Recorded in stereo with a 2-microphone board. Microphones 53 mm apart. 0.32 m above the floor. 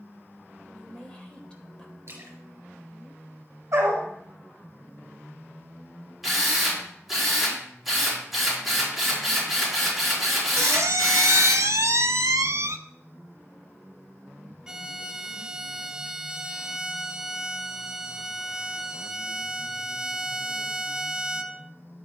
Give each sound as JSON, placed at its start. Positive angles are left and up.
{"t": 0.7, "sound": "a woman speaking", "side_deg": 20, "distance_m": 1.4}
{"t": 2.1, "sound": "a splash", "side_deg": -55, "distance_m": 4.0}
{"t": 3.7, "sound": "a dog barking", "side_deg": -55, "distance_m": 2.5}
{"t": 6.2, "sound": "a drill", "side_deg": 0, "distance_m": 4.5}
{"t": 10.6, "sound": "a squeak", "side_deg": -85, "distance_m": 0.5}
{"t": 14.7, "sound": "a violin", "side_deg": -15, "distance_m": 0.7}